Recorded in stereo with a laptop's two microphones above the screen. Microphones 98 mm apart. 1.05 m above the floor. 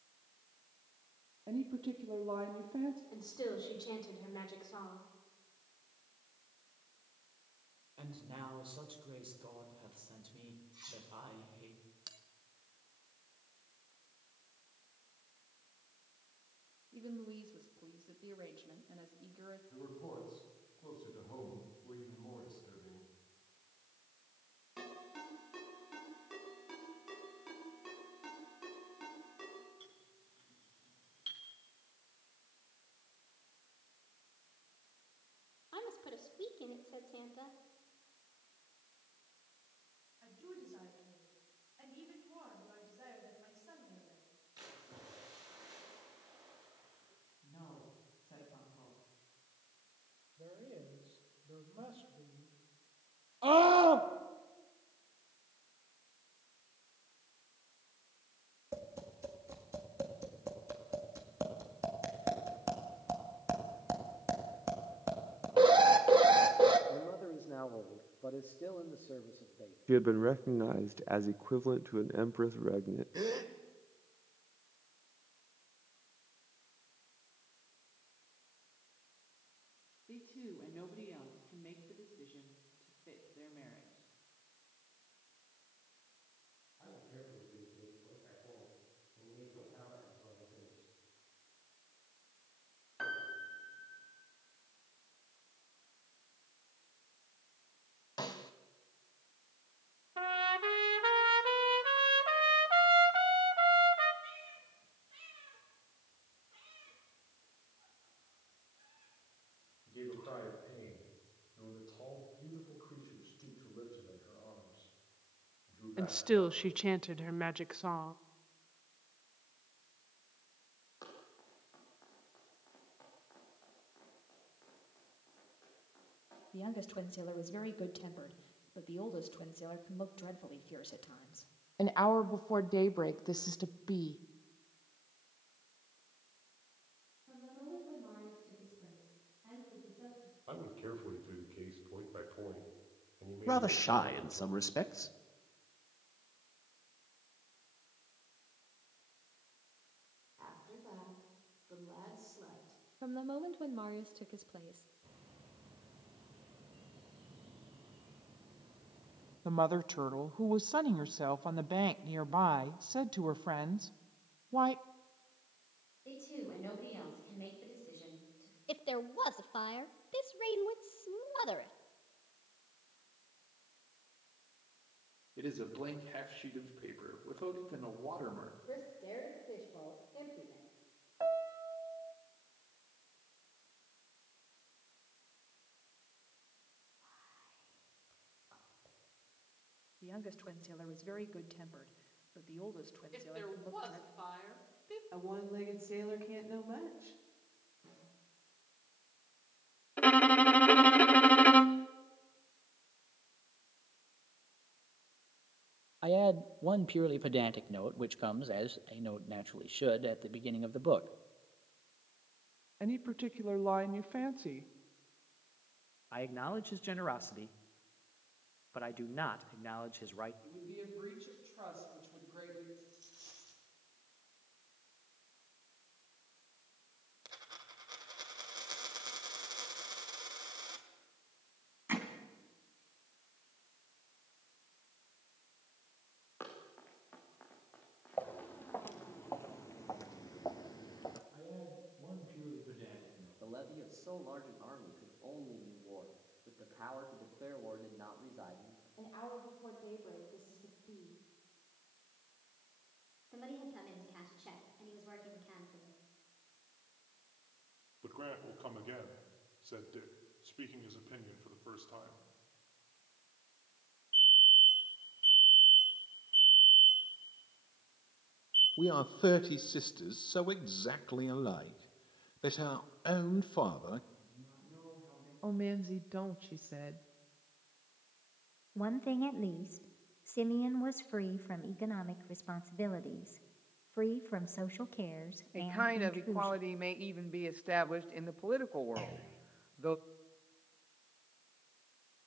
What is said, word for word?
Any particular line you fancy? And still she chanted her magic song. And now such grace God hath sent me, that I hate. Even Louise was pleased at the arrangement, and as eager as... There were poets closer to home were even more disturbing. I must put a squeak in it, said Santa. I do desire to live, and even more do I desire that my son may live. No, said Uncle. There is, there must be. Oh! My mother is now old, but is still in the service of faith. She had been recognized as equivalent to an empress regnant. They two and nobody else can make the decision to fit their marriage. I will carefully read this book at home and leave no powder until I finish. He gave a cry of pain, and when the tall, beautiful creature stooped to lift him in her arms, drew back. And still she chanted her magic song. The youngest twin sailor was very good-tempered, but the oldest twin sailor can look dreadfully fierce at times. An hour before daybreak, this is to be. From the moment when Marius took his place, and with the self... I went carefully through the case point by point, and he made... Rather shy in some respects. After that, the lads slept. From the moment when Marius took his place, the mother turtle, who was sunning herself on the bank nearby, said to her friends, "Why, they too and nobody else can make the decision to... If there was a fire, this rain would smother it. It is a blank half-sheet of paper, without even a watermark." Chris stared at the fishbowl, empty then. The youngest twin sailor was very good-tempered, but the oldest twin if sailor... If there was a fire, this... A one-legged sailor can't know much. I add one purely pedantic note, which comes, as a note naturally should, at the beginning of the book. Any particular line you fancy? I acknowledge his generosity, but I do not acknowledge his right. It would be a breach of trust which would greatly... I add one purely pedantic note. The levy of so large an army could only mean war, but the power to declare war did not reside in them. An hour before daybreak, this is to be. Somebody had come in to cash a check, and he was working mechanically. "The grant will come again," said Dick, speaking his opinion for the first time. We are thirty sisters so exactly alike that our own father... "Oh, Manzi, don't," she said. One thing at least, Simeon was free from economic responsibilities, free from social cares, A and kind intrusion. Of equality may even be established in the political world, though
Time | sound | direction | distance
1.5 | a woman speaking | 55° right (ahead or behind) | 1.8 m
3.1 | a woman speaking | 45° left (ahead or behind) | 4 m
8.0 | a woman speaking | 65° right (ahead or behind) | 3.5 m
10.7 | cutlery clinking | 45° right (ahead or behind) | 4 m
12.1 | a bell | 45° right (ahead or behind) | 1.3 m
16.9 | a woman speaking | 55° right (ahead or behind) | 2 m
19.7 | a man speaking | 55° left (ahead or behind) | 7 m
24.8 | a ringtone | centre (ahead or behind) | 8.5 m
29.8 | a clink | 85° right | 5.5 m
35.7 | a woman speaking | 55° left (ahead or behind) | 3.5 m
40.2 | a woman speaking | 30° right (ahead or behind) | 7.5 m
44.6 | a splash | 40° right (ahead or behind) | 6.5 m
47.4 | a man speaking | 55° left (ahead or behind) | 8 m
50.4 | a man speaking | 75° right (ahead or behind) | 4.5 m
53.4 | a scream | 65° right (ahead or behind) | 1.5 m
58.7 | tapping | 30° right (ahead or behind) | 2.0 m
65.6 | an alarm | 55° right (ahead or behind) | 2.5 m
66.9 | a man speaking | 30° left (ahead or behind) | 1.7 m
69.9 | a man speaking | 25° right (ahead or behind) | 0.6 m
73.1 | a gasp | 45° right (ahead or behind) | 1.7 m
80.1 | a woman speaking | 20° left (ahead or behind) | 2 m
86.8 | a man speaking | 20° left (ahead or behind) | 9 m
93.0 | a piano | centre (ahead or behind) | 4.5 m
98.2 | a snare drum | 45° left (ahead or behind) | 1.3 m
100.2 | a trumpet | 60° right (ahead or behind) | 1.5 m
104.2 | a cat meowing | 70° right (ahead or behind) | 3.5 m
109.9 | a man speaking | 45° left (ahead or behind) | 6.5 m
116.0 | a woman speaking | 10° right (ahead or behind) | 0.7 m
121.0 | running footsteps | 35° left (ahead or behind) | 7 m
126.5 | a woman speaking | 75° left (ahead or behind) | 1.9 m
131.8 | a woman speaking | 45° left (ahead or behind) | 0.7 m
137.3 | a woman speaking | 25° right (ahead or behind) | 8.5 m
140.5 | a man speaking | 85° right | 3.5 m
143.5 | a man speaking | 35° left (ahead or behind) | 0.9 m
150.4 | a woman speaking | 35° right (ahead or behind) | 4 m
153.0 | a woman speaking | 60° right (ahead or behind) | 1.4 m
155.0 | a bird | 65° right (ahead or behind) | 5 m
159.4 | a woman speaking | 50° right (ahead or behind) | 0.7 m
166.1 | a woman speaking | 25° left (ahead or behind) | 6.5 m
168.7 | a woman speaking | 70° left (ahead or behind) | 0.8 m
175.4 | a man speaking | 80° right | 2.5 m
178.7 | a woman speaking | 65° left (ahead or behind) | 3.5 m
181.2 | a piano | 35° right (ahead or behind) | 1.0 m
187.0 | whispering | 30° right (ahead or behind) | 4.5 m
190.0 | a woman speaking | 10° left (ahead or behind) | 2 m
193.1 | a woman speaking | centre (ahead or behind) | 3.5 m
195.1 | a woman speaking | 25° right (ahead or behind) | 3 m
197.8 | a snare drum | 45° right (ahead or behind) | 9 m
200.0 | a violin | 15° left (ahead or behind) | 0.6 m
206.0 | a man speaking | 70° right (ahead or behind) | 0.5 m
212.8 | a woman speaking | 15° right (ahead or behind) | 1.1 m
216.1 | a man speaking | 25° left (ahead or behind) | 1.1 m
220.4 | a woman speaking | 75° right (ahead or behind) | 8 m
222.8 | a dropped coin | 40° right (ahead or behind) | 9.5 m
227.2 | a dropped coin | 45° right (ahead or behind) | 2.5 m
231.9 | hammering | 20° right (ahead or behind) | 2 m
236.4 | running footsteps | 25° left (ahead or behind) | 4.5 m
238.2 | footsteps | 20° left (ahead or behind) | 3 m
241.3 | a man speaking | 45° right (ahead or behind) | 8.5 m
243.4 | a man speaking | 30° right (ahead or behind) | 2.5 m
249.0 | a woman speaking | 60° left (ahead or behind) | 3.5 m
253.3 | a woman speaking | 5° right (ahead or behind) | 3.5 m
258.0 | a man speaking | 75° right (ahead or behind) | 3 m
264.1 | a fire alarm | 50° right (ahead or behind) | 9.5 m
268.8 | a man speaking | 55° left (ahead or behind) | 0.7 m
274.1 | a man speaking | 35° right (ahead or behind) | 10 m
275.4 | a woman speaking | 15° right (ahead or behind) | 1.0 m
278.8 | a woman speaking | 25° left (ahead or behind) | 1.5 m
285.5 | a man speaking | 15° right (ahead or behind) | 1.0 m
289.0 | a clunk | 25° right (ahead or behind) | 2 m